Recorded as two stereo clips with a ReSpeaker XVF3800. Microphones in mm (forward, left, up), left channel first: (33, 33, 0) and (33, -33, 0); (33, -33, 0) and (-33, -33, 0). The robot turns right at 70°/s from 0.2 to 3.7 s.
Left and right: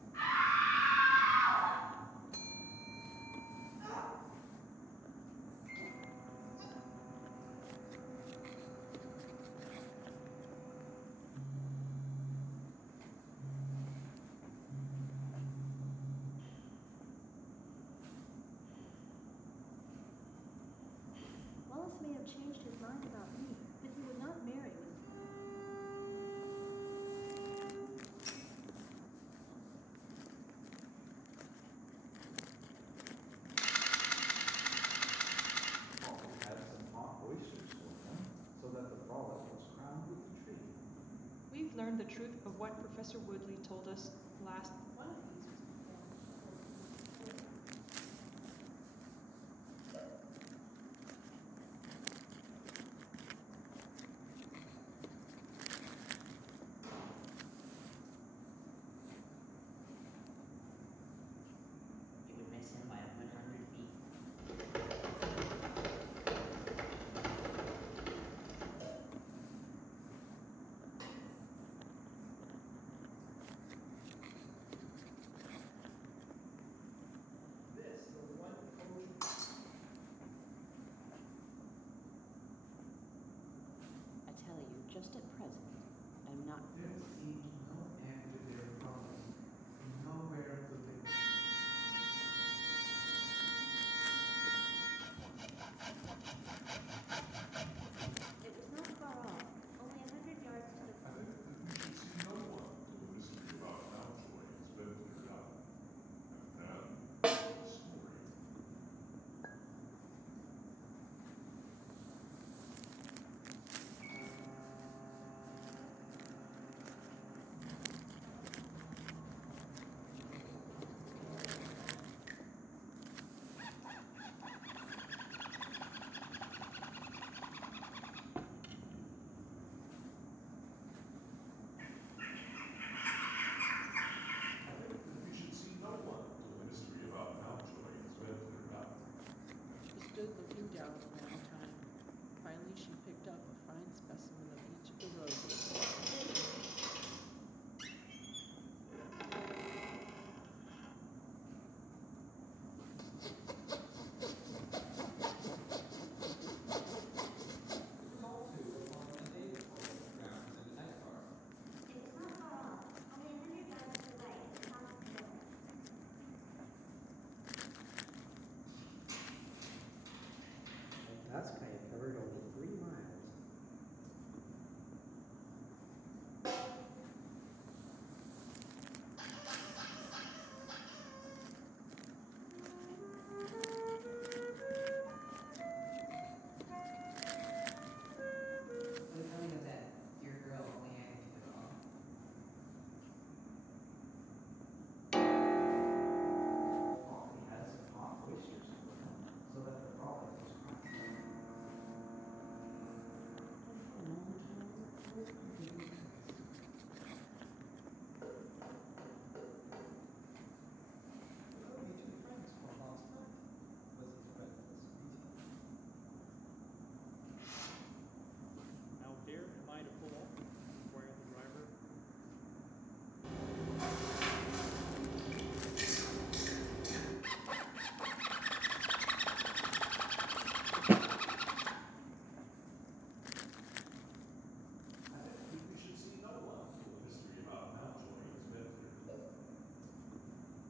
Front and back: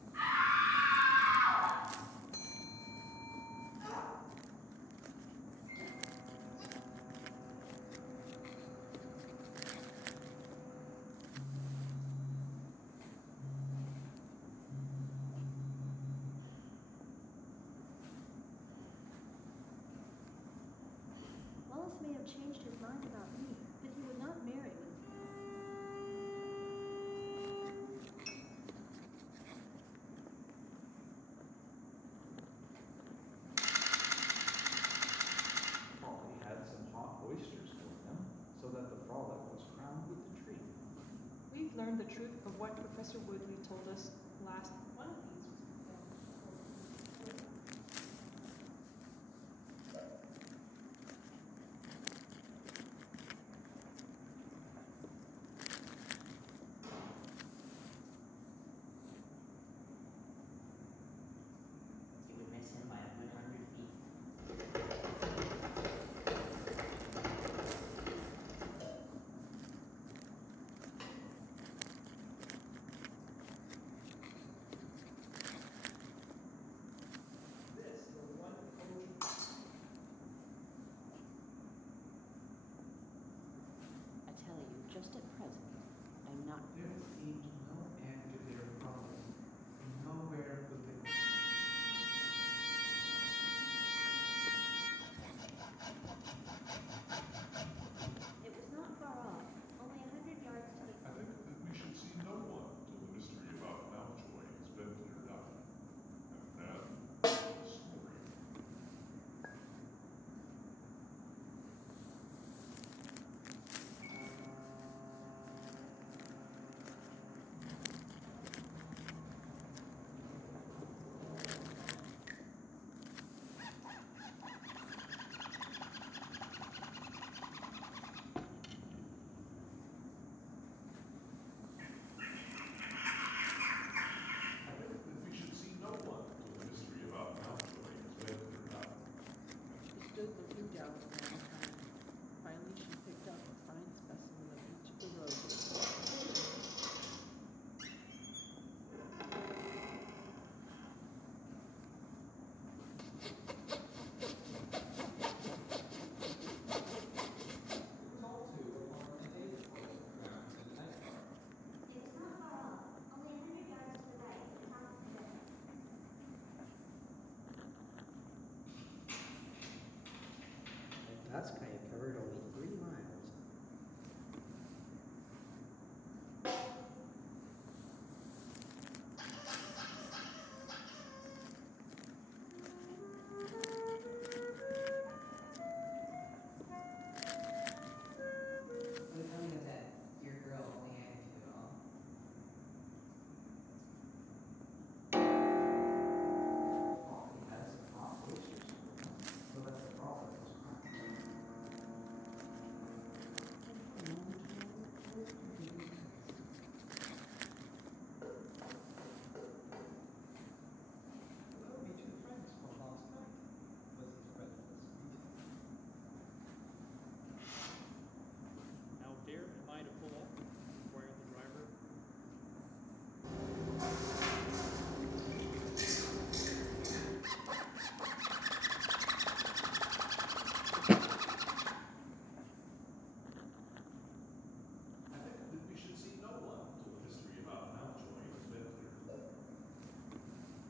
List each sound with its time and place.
0.1 s a scream: 120° left, 3 m; by 1.8 s 130° right, 3 m
2.3 s a bell: 45° right, 0.7 m; by 3.7 s 50° left, 0.7 m
3.8 s a shout: 40° right, 3 m
5.7 s a microwave: 155° right, 5.5 m
11.1 s a phone buzzing: 145° right, 2.5 m
16.4 s breathing: 175° right, 1.7 m
21.7 s a woman speaking: 125° left, 1.0 m
25.0 s a violin: 55° right, 3 m
28.3 s a clink: 80° left, 1.1 m
33.6 s a camera shutter: 160° left, 0.9 m
36.0 s a man speaking: 105° right, 1.4 m
41.5 s a woman speaking: 10° left, 1.1 m
45.0 s a woman speaking: 55° right, 3 m
49.9 s a cowbell: 170° left, 1.9 m
56.8 s an explosion: 130° right, 2.5 m
62.3 s a man speaking: 5° right, 4.5 m
64.4 s typing on a keyboard: 150° right, 1.6 m
68.8 s a cowbell: 40° right, 2.5 m
71.0 s a snare drum: 90° right, 2.5 m
77.7 s a woman speaking: 35° right, 2.5 m
79.2 s breaking glass: 50° left, 2 m
84.3 s a woman speaking: 135° left, 0.8 m
86.7 s a man speaking: 110° right, 5 m
91.0 s a trumpet: 85° right, 2.5 m
95.0 s sawing: straight ahead, 0.6 m
98.4 s a woman speaking: 130° right, 1.0 m
101.0 s a man speaking: 105° right, 3 m
107.2 s a snare drum: 15° right, 0.8 m
109.4 s a clink: 75° left, 0.5 m
114.0 s a microwave: 145° right, 2.5 m
117.5 s footsteps: 120° right, 3.5 m; by 122.0 s 150° right, 7.5 m
122.3 s a finger snap: 130° right, 0.5 m
123.6 s a zipper: 35° left, 0.6 m
128.3 s a drawer: 90° right, 0.5 m
131.8 s a bird: 140° left, 1.3 m
134.7 s a man speaking: 60° right, 4 m
139.9 s a woman speaking: straight ahead, 0.7 m
145.0 s a dropped coin: 165° right, 2 m
147.8 s a squeak: straight behind, 0.9 m
153.0 s sawing: 80° left, 0.7 m
158.0 s a man speaking: 25° left, 4.5 m
161.9 s a woman speaking: 155° right, 5 m
168.7 s a squeak: 65° right, 3 m
171.1 s a man speaking: 85° right, 1.7 m
176.4 s a snare drum: 115° right, 3 m
179.2 s a squeak: 20° right, 4 m
182.5 s a flute: 10° right, 0.8 m
189.1 s a man speaking: 5° left, 4.5 m
195.1 s a piano: 160° left, 0.7 m
197.1 s a man speaking: 110° right, 5.5 m
200.8 s a microwave: 140° right, 4 m
203.6 s a woman speaking: 35° right, 5.5 m
208.2 s knocking: 130° right, 2.5 m
211.5 s a man speaking: 55° right, 3 m
217.4 s a whoosh: 45° left, 2 m
219.0 s a man speaking: 90° left, 0.8 m
223.2 s chewing: 165° right, 1.8 m
227.2 s a zipper: 160° left, 0.6 m
230.8 s a thud: 120° right, 0.5 m
235.1 s a man speaking: 85° right, 4.5 m
239.1 s a cowbell: 150° right, 6 m